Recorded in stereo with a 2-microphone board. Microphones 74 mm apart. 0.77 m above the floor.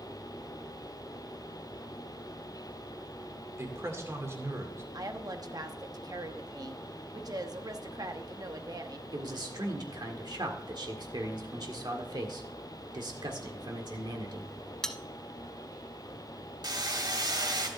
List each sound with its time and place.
3.6 s a woman speaking: 40° right (ahead or behind), 2 m
4.9 s a woman speaking: 55° right (ahead or behind), 1.0 m
9.1 s a man speaking: 70° right (ahead or behind), 1.7 m
14.8 s a bell: 5° left (ahead or behind), 0.7 m
16.6 s hammering: 65° right (ahead or behind), 1.8 m